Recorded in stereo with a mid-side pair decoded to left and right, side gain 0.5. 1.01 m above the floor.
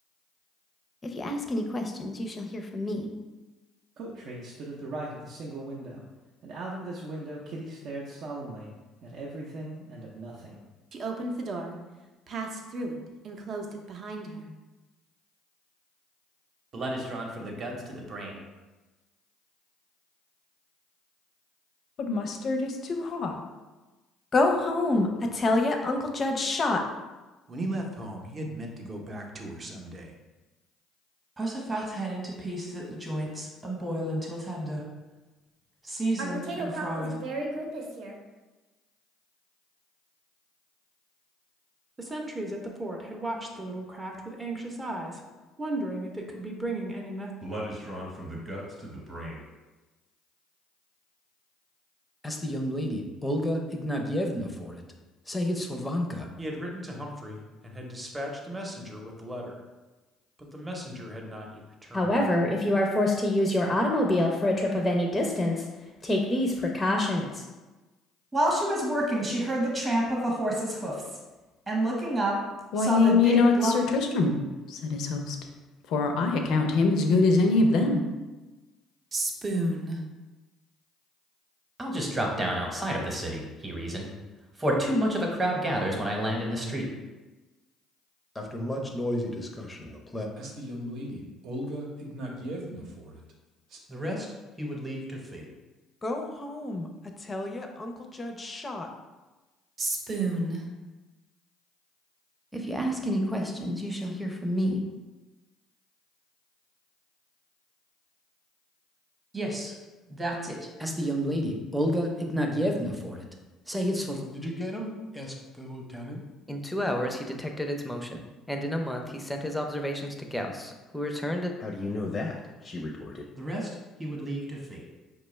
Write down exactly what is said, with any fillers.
If you ask any questions, you shall hear from me. She opened the door, passed through it, and closed it behind her. The line is drawn from the guts to the brain. But mustard is too hot. Go home. I tell ya, Uncle Judd's shot. When he left home, he had meant to go back to her someday. Cut the fat hen into pieces at the joints and boil until tender. Season Our potato and fry with... very good this year. The sentries at the fort had watched the little craft with anxious eyes, wondering if it could be bringing any message. Blood is drawn from the guts to the brain. As the young lady, Olga Ignatyevna, for it, say it's for Vanka. He had written to Humphrey and had dispatched a messenger with the letter, but the messenger had not yet returned. However, if you are forced to use your automobile for a trip of any distance, take these precautions. While she was working, she heard the tramp of a horse's hoofs, and looking up, Why saw the big not Sir Tristram, said his host, for I account him as good as any of them. Spoon. I'll just drop down outside of the city, he reasoned, for too much of a crowd gathers when I land in the street. After much noisy discussion, the plan asked the young lady, Olga Ignatyevna, for it. The rest he would leave to fate. Go home, I tell ya, Uncle Judd's shot. Spoon. If you ask any questions, you shall hear from me. Yes, that's it. Ask the young lady, Olga Ignatyevna, for it. Say it's for... Did you get him? Asked the lieutenant. In two hours, he detected its motion, and in a month, he sent his observations to Gauss, who returned... How do you know that? She retorted. The rest he would leave to fate.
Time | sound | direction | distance
1.0 | a woman speaking | 25° left | 0.5 m
4.0 | a man speaking | 65° right | 0.5 m
10.9 | a woman speaking | 55° right | 0.6 m
16.7 | a man speaking | 55° right | 0.8 m
22.0 | a woman speaking | 50° left | 0.6 m
24.3 | a woman speaking | 30° left | 0.6 m
27.5 | a man speaking | 40° right | 0.6 m
31.4 | a woman speaking | 25° right | 1.0 m
36.2 | a woman speaking | 65° right | 0.8 m
42.0 | a woman speaking | 25° right | 0.6 m
47.4 | a man speaking | 20° right | 1.0 m
52.2 | a man speaking | 10° left | 0.6 m
56.4 | a man speaking | 20° right | 0.7 m
61.9 | a woman speaking | 10° left | 0.5 m
68.3 | a woman speaking | 25° right | 1.0 m
72.7 | a woman speaking | 70° left | 0.6 m
79.1 | a woman speaking | 35° right | 0.6 m
81.8 | a man speaking | 25° right | 0.9 m
88.3 | a man speaking | 5° left | 0.6 m
90.4 | a man speaking | 70° right | 0.8 m
93.9 | a man speaking | 25° right | 0.9 m
96.0 | a woman speaking | 20° left | 0.5 m
99.8 | a woman speaking | 45° right | 0.8 m
102.5 | a woman speaking | 10° right | 0.6 m
109.3 | a woman speaking | 30° right | 1.0 m
110.8 | a man speaking | 15° right | 0.6 m
114.3 | a man speaking | straight ahead | 0.7 m
116.5 | a man speaking | straight ahead | 0.5 m
121.6 | a man speaking | 30° left | 0.5 m
123.3 | a man speaking | 25° right | 1.1 m